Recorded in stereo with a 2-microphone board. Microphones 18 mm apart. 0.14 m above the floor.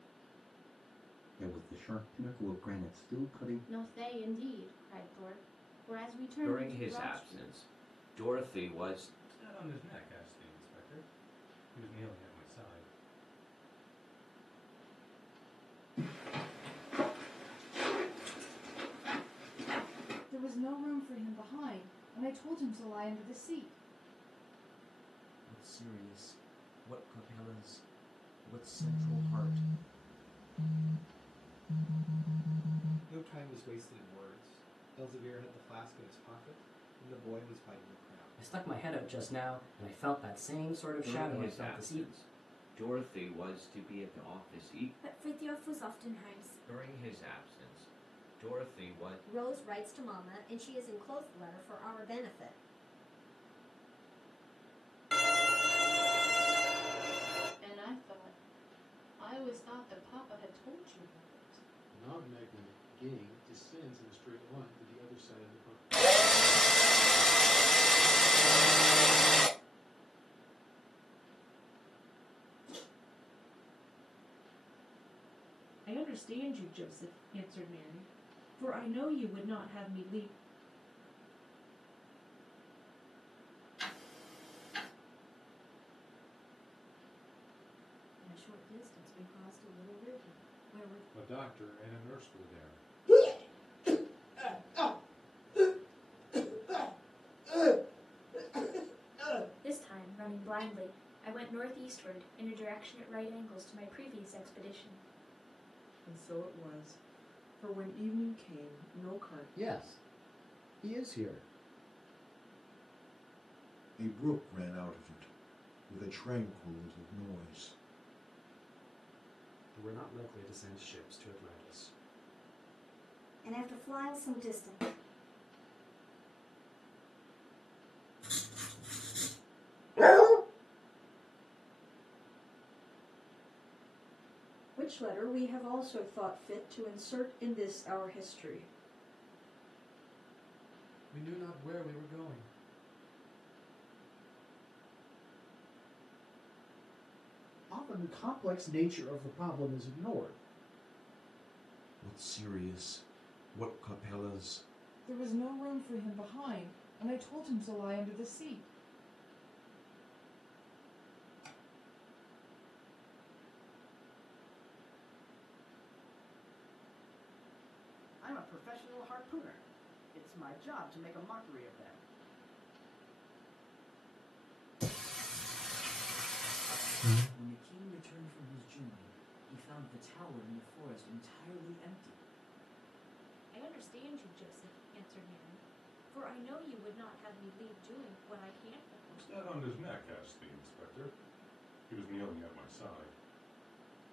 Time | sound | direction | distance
1.4 | a man speaking | centre (ahead or behind) | 1.5 m
3.7 | a woman speaking | 30° left (ahead or behind) | 1.6 m
6.4 | a man speaking | 20° right (ahead or behind) | 1.2 m
9.2 | a man speaking | 60° left (ahead or behind) | 2.5 m
16.0 | a zipper | 35° right (ahead or behind) | 2 m
20.3 | a woman speaking | 65° right (ahead or behind) | 3 m
25.5 | a man speaking | 30° right (ahead or behind) | 1.3 m
28.6 | a phone buzzing | 65° left (ahead or behind) | 1.9 m
33.1 | a man speaking | 65° right (ahead or behind) | 3 m
38.4 | a man speaking | 15° left (ahead or behind) | 1.1 m
41.0 | a man speaking | 45° right (ahead or behind) | 2 m
45.0 | a woman speaking | centre (ahead or behind) | 1.2 m
46.7 | a man speaking | 20° left (ahead or behind) | 1.7 m
49.3 | a woman speaking | 5° left (ahead or behind) | 1.2 m
55.1 | a violin | 15° right (ahead or behind) | 0.7 m
57.6 | a woman speaking | 60° right (ahead or behind) | 3.5 m
61.9 | a man speaking | 45° right (ahead or behind) | 3.5 m
65.9 | a drill | 35° left (ahead or behind) | 0.6 m
72.7 | a microwave | 45° right (ahead or behind) | 3 m
75.9 | a woman speaking | 60° right (ahead or behind) | 3 m
83.8 | ticking | 5° left (ahead or behind) | 1.7 m
88.2 | a woman speaking | 15° right (ahead or behind) | 1.7 m
91.1 | a man speaking | 50° left (ahead or behind) | 2.5 m
93.1 | a shout | 60° left (ahead or behind) | 2 m
99.6 | a woman speaking | 20° right (ahead or behind) | 1.9 m
106.1 | a woman speaking | 30° left (ahead or behind) | 1.7 m
109.6 | a man speaking | 60° right (ahead or behind) | 2 m
114.0 | a man speaking | 10° left (ahead or behind) | 1.3 m
119.7 | a man speaking | 30° left (ahead or behind) | 1.8 m
123.4 | a woman speaking | 55° left (ahead or behind) | 3 m
124.8 | a snare drum | 45° right (ahead or behind) | 1.7 m
128.2 | writing | 40° left (ahead or behind) | 2 m
130.0 | a dog barking | 10° left (ahead or behind) | 0.9 m
134.8 | a woman speaking | 55° right (ahead or behind) | 2.5 m
141.1 | a man speaking | 30° left (ahead or behind) | 1.6 m
147.7 | a man speaking | 40° right (ahead or behind) | 2.5 m
152.0 | a man speaking | 15° right (ahead or behind) | 1.2 m
155.1 | a woman speaking | 65° right (ahead or behind) | 3.5 m
161.4 | tapping | 35° right (ahead or behind) | 0.9 m
168.2 | a man speaking | 5° right (ahead or behind) | 1.1 m
174.8 | singing | 40° left (ahead or behind) | 2 m
177.3 | a man speaking | 10° left (ahead or behind) | 1.7 m
183.5 | a woman speaking | 5° left (ahead or behind) | 1.0 m
189.1 | a man speaking | 55° left (ahead or behind) | 2.5 m